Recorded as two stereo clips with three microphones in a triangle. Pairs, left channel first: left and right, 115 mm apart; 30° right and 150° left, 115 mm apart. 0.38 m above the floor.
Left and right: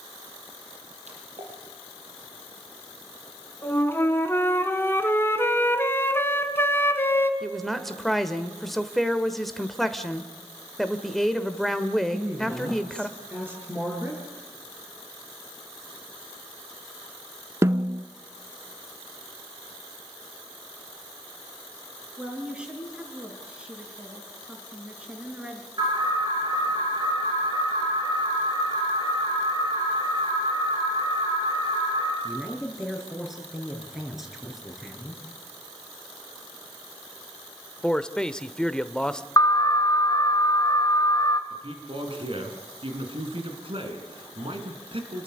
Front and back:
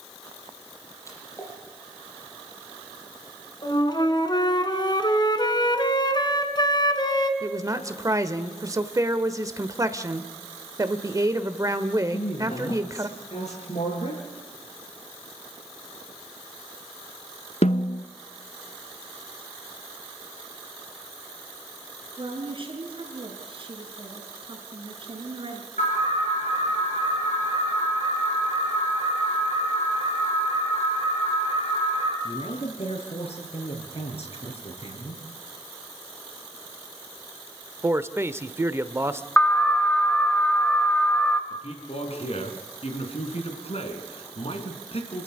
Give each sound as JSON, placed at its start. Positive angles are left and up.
{"t": 1.1, "sound": "a splash", "azimuth_deg": -95, "distance_m": 8.0}
{"t": 3.6, "sound": "a flute", "azimuth_deg": 20, "distance_m": 1.7}
{"t": 7.4, "sound": "a woman speaking", "azimuth_deg": 175, "distance_m": 1.2}
{"t": 12.1, "sound": "a woman speaking", "azimuth_deg": -20, "distance_m": 6.5}
{"t": 17.6, "sound": "a snare drum", "azimuth_deg": -25, "distance_m": 0.9}
{"t": 22.2, "sound": "a woman speaking", "azimuth_deg": -170, "distance_m": 5.5}
{"t": 25.8, "sound": "an alarm", "azimuth_deg": -40, "distance_m": 7.0}
{"t": 32.2, "sound": "a man speaking", "azimuth_deg": -5, "distance_m": 5.0}
{"t": 37.8, "sound": "a man speaking", "azimuth_deg": 160, "distance_m": 0.8}
{"t": 39.4, "sound": "an alarm", "azimuth_deg": 45, "distance_m": 1.4}
{"t": 41.5, "sound": "a man speaking", "azimuth_deg": -55, "distance_m": 3.5}